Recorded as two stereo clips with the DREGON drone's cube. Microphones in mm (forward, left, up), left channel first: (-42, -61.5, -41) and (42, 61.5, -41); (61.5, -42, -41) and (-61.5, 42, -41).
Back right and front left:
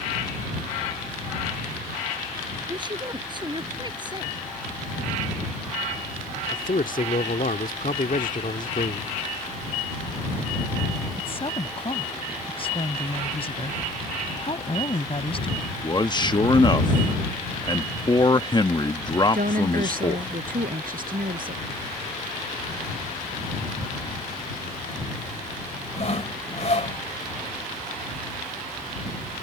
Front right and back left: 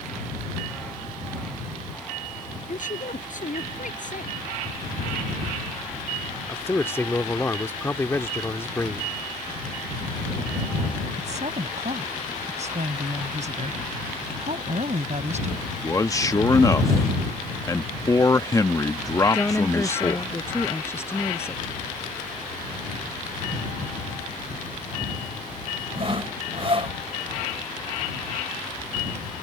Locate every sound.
2.7 s a woman speaking: 5° right
6.5 s a man speaking: 110° right
11.2 s a woman speaking: 175° right
15.7 s a man speaking: 90° right
19.3 s a woman speaking: 40° left
25.9 s sawing: 165° right